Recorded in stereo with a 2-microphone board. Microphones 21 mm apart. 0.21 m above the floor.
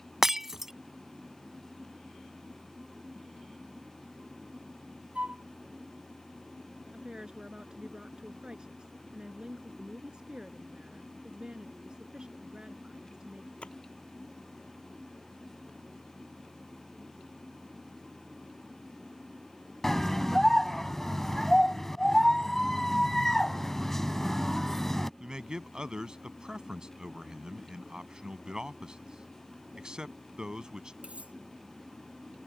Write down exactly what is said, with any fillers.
Affairs were about to be brought to a crisis, and as Link was the moving spirit in the matter, his vanity was sufficiently gratified as to make it. You may give others a preference over him in optional good offices, except those which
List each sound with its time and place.
0.2 s breaking glass: 20° right (ahead or behind)
5.2 s a flute: 80° right
6.9 s a woman speaking: 45° right (ahead or behind)
13.6 s a splash: 70° left (ahead or behind)
19.8 s a scream: 20° left (ahead or behind)
25.2 s a man speaking: 40° right (ahead or behind)
31.0 s cutlery clinking: 70° right (ahead or behind)